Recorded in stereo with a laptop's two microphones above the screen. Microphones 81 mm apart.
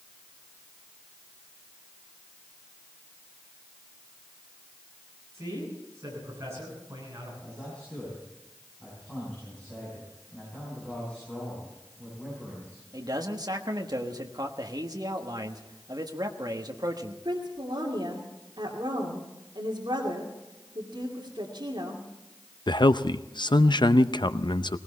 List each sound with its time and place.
5.3 s a man speaking: 35° right (ahead or behind), 9 m
7.4 s a man speaking: 15° left (ahead or behind), 7.5 m
12.9 s a man speaking: 50° right (ahead or behind), 1.3 m
17.2 s a woman speaking: 70° right (ahead or behind), 2.5 m
22.7 s a man speaking: 65° left (ahead or behind), 0.7 m